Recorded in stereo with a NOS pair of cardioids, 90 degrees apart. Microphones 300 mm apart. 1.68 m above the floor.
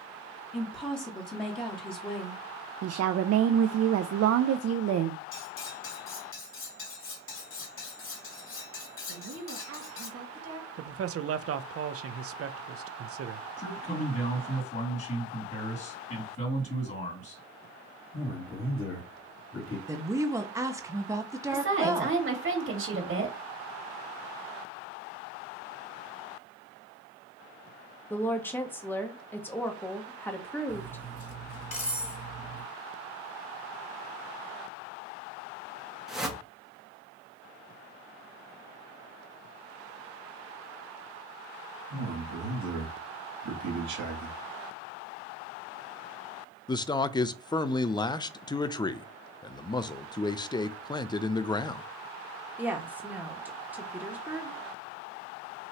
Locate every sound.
0.5 s a woman speaking: 15° left, 1.9 m
2.8 s a woman speaking: 55° right, 0.5 m
5.3 s cutlery clinking: 45° left, 2.5 m
9.1 s a woman speaking: 55° right, 2 m
10.8 s a man speaking: 50° right, 0.7 m
13.6 s a man speaking: 30° left, 3 m
18.1 s a man speaking: 40° left, 2.5 m
19.9 s a woman speaking: 10° right, 1.0 m
21.5 s a woman speaking: 45° right, 1.9 m
28.1 s a woman speaking: 5° left, 1.3 m
30.7 s cutlery clinking: 25° left, 3 m
36.1 s a whoosh: straight ahead, 1.5 m
41.9 s a man speaking: 70° right, 2.5 m
46.7 s a man speaking: 15° left, 0.5 m
52.6 s a woman speaking: 5° right, 1.7 m